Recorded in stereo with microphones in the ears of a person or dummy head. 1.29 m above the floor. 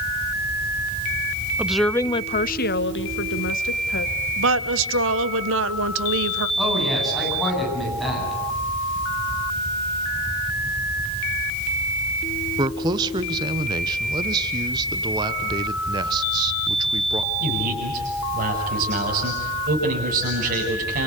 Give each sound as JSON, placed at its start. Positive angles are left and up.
{"t": 1.6, "sound": "a woman speaking", "side_deg": -5, "distance_m": 0.6}
{"t": 4.4, "sound": "a woman speaking", "side_deg": -65, "distance_m": 1.1}
{"t": 6.6, "sound": "a man speaking", "side_deg": 0, "distance_m": 9.5}
{"t": 12.6, "sound": "a man speaking", "side_deg": -25, "distance_m": 1.0}
{"t": 17.4, "sound": "a man speaking", "side_deg": -55, "distance_m": 6.0}